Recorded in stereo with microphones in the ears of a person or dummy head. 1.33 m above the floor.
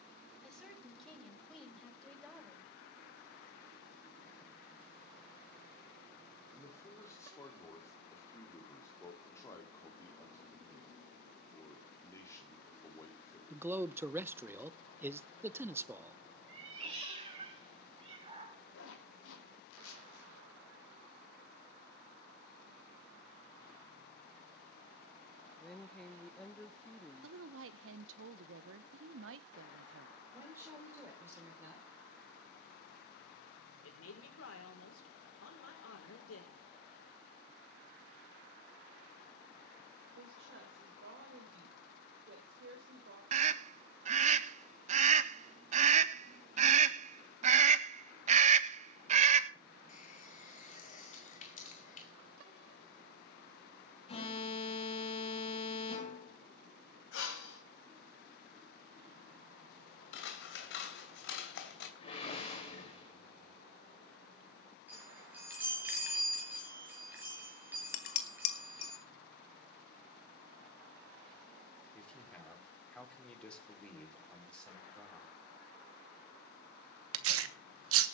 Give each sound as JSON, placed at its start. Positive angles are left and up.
{"t": 0.4, "sound": "a woman speaking", "side_deg": 0, "distance_m": 5.5}
{"t": 6.5, "sound": "a man speaking", "side_deg": 15, "distance_m": 3.5}
{"t": 13.5, "sound": "a man speaking", "side_deg": -15, "distance_m": 0.6}
{"t": 16.5, "sound": "a cat meowing", "side_deg": -35, "distance_m": 3.0}
{"t": 18.7, "sound": "a zipper", "side_deg": 80, "distance_m": 4.0}
{"t": 25.6, "sound": "a woman speaking", "side_deg": 5, "distance_m": 0.8}
{"t": 27.2, "sound": "a woman speaking", "side_deg": -80, "distance_m": 0.9}
{"t": 30.3, "sound": "a woman speaking", "side_deg": -10, "distance_m": 5.0}
{"t": 33.8, "sound": "a woman speaking", "side_deg": 80, "distance_m": 5.0}
{"t": 40.1, "sound": "a woman speaking", "side_deg": -60, "distance_m": 4.5}
{"t": 43.3, "sound": "a scream", "side_deg": -45, "distance_m": 1.2}
{"t": 49.9, "sound": "a running tap", "side_deg": 40, "distance_m": 2.0}
{"t": 54.1, "sound": "an alarm", "side_deg": 30, "distance_m": 2.5}
{"t": 57.1, "sound": "breathing", "side_deg": 80, "distance_m": 5.5}
{"t": 60.1, "sound": "scissors", "side_deg": 65, "distance_m": 2.5}
{"t": 62.0, "sound": "a whoosh", "side_deg": 30, "distance_m": 3.5}
{"t": 64.9, "sound": "a chime", "side_deg": -10, "distance_m": 5.0}
{"t": 67.9, "sound": "dishes clattering", "side_deg": 55, "distance_m": 1.1}
{"t": 71.9, "sound": "a man speaking", "side_deg": 5, "distance_m": 4.5}
{"t": 77.1, "sound": "tearing paper", "side_deg": -85, "distance_m": 1.1}